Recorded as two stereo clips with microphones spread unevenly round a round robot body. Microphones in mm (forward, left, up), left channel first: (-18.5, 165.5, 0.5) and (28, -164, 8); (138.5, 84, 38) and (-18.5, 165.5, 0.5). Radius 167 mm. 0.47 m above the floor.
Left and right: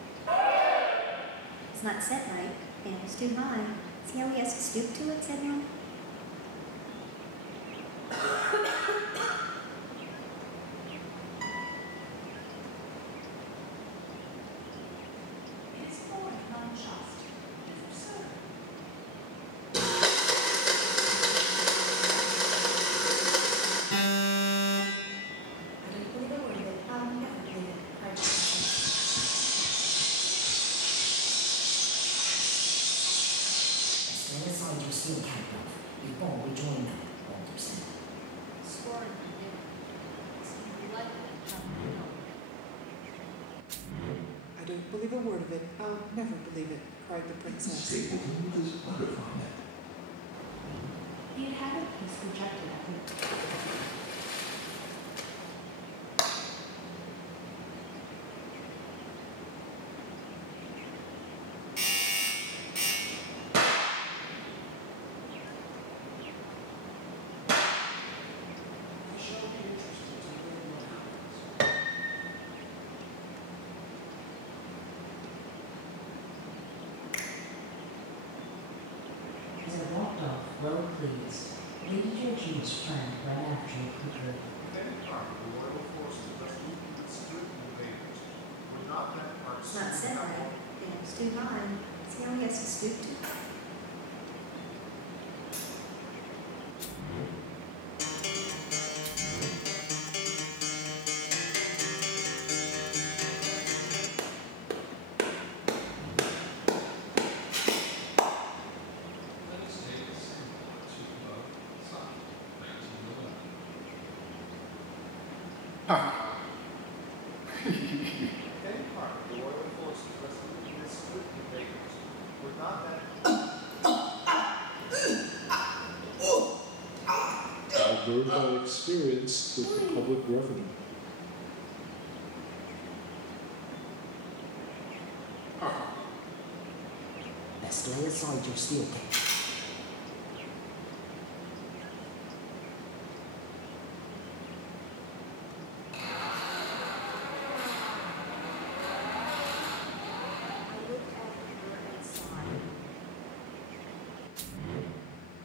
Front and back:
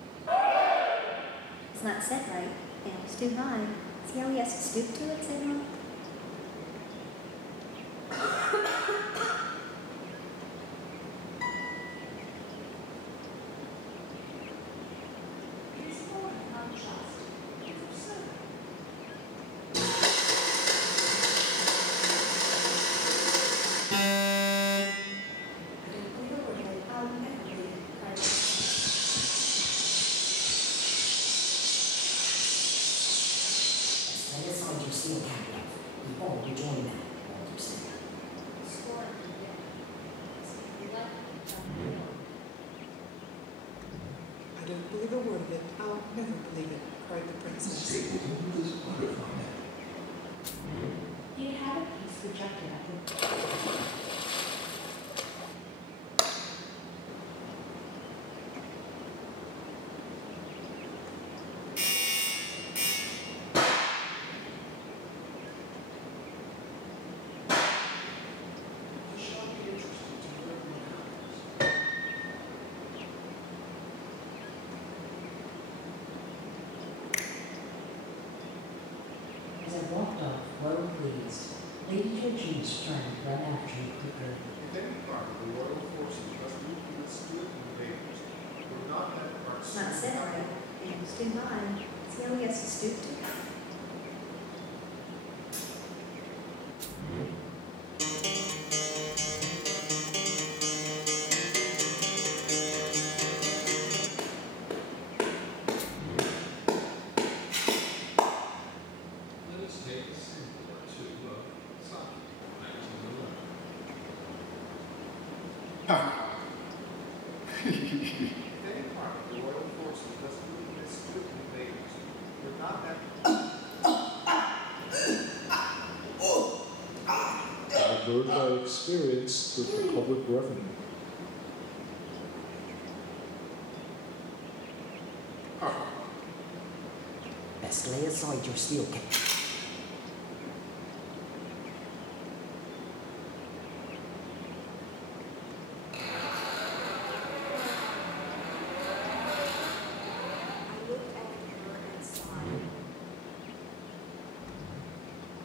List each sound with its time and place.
0.3 s a shout: 145° right, 2 m
1.7 s a woman speaking: 135° right, 0.9 m
8.1 s a cough: 145° right, 1.7 m
11.4 s a guitar: 30° right, 1.8 m
15.7 s a woman speaking: 130° right, 2.5 m
19.7 s a blender: 170° right, 0.7 m
23.9 s an alarm: 130° left, 2.5 m
25.8 s a woman speaking: 140° right, 2.5 m
28.2 s a bird: 120° left, 2.5 m
34.1 s a man speaking: 130° right, 2.5 m
38.6 s a woman speaking: 60° right, 1.4 m
44.6 s a woman speaking: 45° right, 0.8 m
47.5 s a man speaking: 140° left, 2.5 m
51.4 s a woman speaking: 55° right, 1.8 m
53.1 s a splash: 45° left, 0.5 m
56.2 s tapping: 100° left, 0.7 m
61.8 s a doorbell: straight behind, 1.7 m
63.5 s a gunshot: 125° right, 0.9 m
69.0 s a man speaking: straight behind, 2.5 m
71.6 s a piano: 140° right, 0.6 m
77.1 s a finger snap: 25° left, 0.7 m
79.6 s a woman speaking: 145° left, 2.5 m
84.6 s a man speaking: 125° left, 2 m
89.6 s a woman speaking: 90° right, 1.6 m
93.2 s keys jangling: 130° right, 2.5 m
95.5 s a dropped coin: 165° left, 3 m
98.0 s a guitar: 90° left, 0.5 m
104.2 s a clap: 140° right, 0.8 m
107.5 s a camera shutter: 145° left, 2.5 m
109.5 s a man speaking: 170° right, 3.5 m
115.9 s laughter: straight ahead, 0.8 m
118.5 s a man speaking: 175° left, 2.0 m
123.2 s a shout: 50° right, 1.5 m
127.8 s a man speaking: 105° right, 0.8 m
129.6 s a child speaking: 95° right, 1.2 m
135.6 s laughter: 175° left, 0.8 m
137.6 s a man speaking: 150° left, 0.7 m
139.1 s a camera shutter: 140° left, 1.1 m
145.9 s a zipper: 140° left, 1.7 m
150.7 s a woman speaking: straight behind, 1.3 m